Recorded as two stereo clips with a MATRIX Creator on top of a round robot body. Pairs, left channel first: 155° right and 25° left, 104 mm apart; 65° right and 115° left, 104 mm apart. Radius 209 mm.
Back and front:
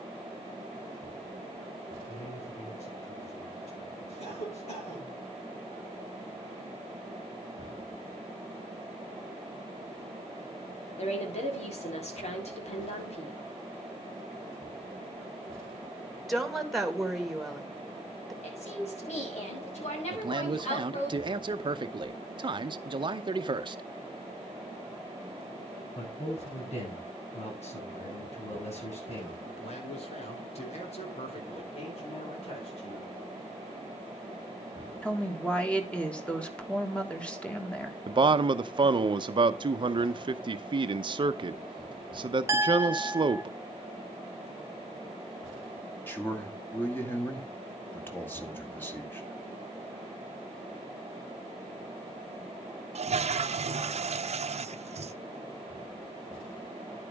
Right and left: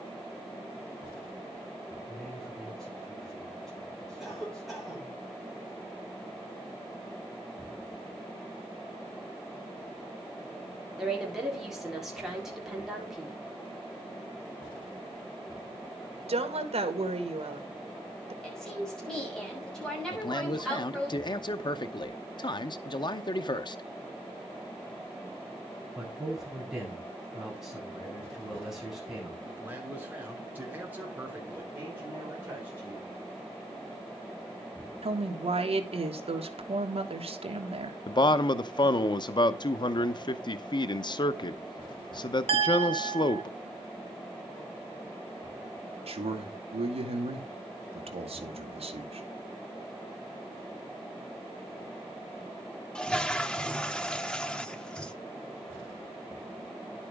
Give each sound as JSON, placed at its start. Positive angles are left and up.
{"t": 2.0, "sound": "a man speaking", "azimuth_deg": -150, "distance_m": 9.0}
{"t": 4.2, "sound": "a cough", "azimuth_deg": -160, "distance_m": 9.5}
{"t": 11.0, "sound": "a woman speaking", "azimuth_deg": -160, "distance_m": 4.0}
{"t": 16.3, "sound": "a woman speaking", "azimuth_deg": 115, "distance_m": 2.0}
{"t": 18.4, "sound": "a woman speaking", "azimuth_deg": -150, "distance_m": 6.5}
{"t": 20.1, "sound": "a man speaking", "azimuth_deg": -20, "distance_m": 0.9}
{"t": 25.9, "sound": "a man speaking", "azimuth_deg": -160, "distance_m": 8.5}
{"t": 29.5, "sound": "a man speaking", "azimuth_deg": -175, "distance_m": 3.5}
{"t": 31.7, "sound": "a man speaking", "azimuth_deg": -175, "distance_m": 5.0}
{"t": 35.0, "sound": "a woman speaking", "azimuth_deg": 125, "distance_m": 2.0}
{"t": 38.1, "sound": "a man speaking", "azimuth_deg": -20, "distance_m": 0.8}
{"t": 42.5, "sound": "a clink", "azimuth_deg": 90, "distance_m": 0.6}
{"t": 46.1, "sound": "a man speaking", "azimuth_deg": 130, "distance_m": 2.0}
{"t": 53.0, "sound": "a toilet flushing", "azimuth_deg": 15, "distance_m": 0.8}